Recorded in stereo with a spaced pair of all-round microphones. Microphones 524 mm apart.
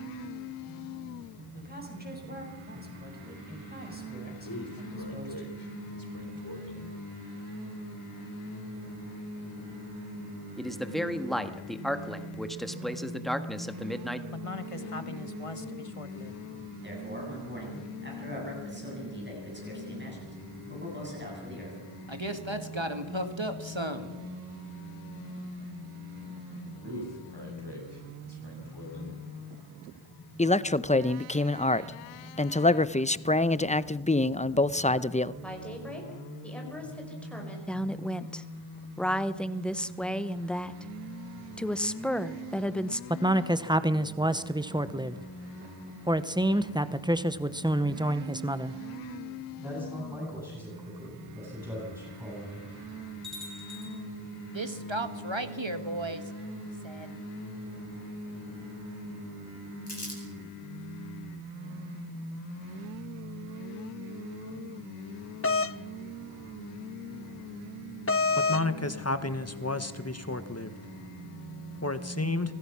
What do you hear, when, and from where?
1.5 s a woman speaking: 15° right (ahead or behind), 6.5 m
4.5 s a man speaking: 40° left (ahead or behind), 4 m
10.6 s a man speaking: centre (ahead or behind), 1.5 m
14.3 s a man speaking: 80° left, 1.6 m
16.8 s a man speaking: 20° right (ahead or behind), 8 m
22.1 s a man speaking: 55° right (ahead or behind), 2 m
26.8 s a man speaking: 50° right (ahead or behind), 7.5 m
30.4 s a man speaking: 15° left (ahead or behind), 0.6 m
35.4 s a woman speaking: centre (ahead or behind), 5 m
37.7 s a woman speaking: centre (ahead or behind), 0.8 m
43.1 s a man speaking: 10° right (ahead or behind), 0.7 m
49.6 s a man speaking: 10° right (ahead or behind), 10 m
53.2 s a bell: centre (ahead or behind), 10 m
54.5 s a woman speaking: 60° right (ahead or behind), 1.6 m
59.9 s crumpling: 50° left (ahead or behind), 6.5 m
65.4 s a doorbell: 25° left (ahead or behind), 0.5 m
68.4 s a man speaking: 30° left (ahead or behind), 1.3 m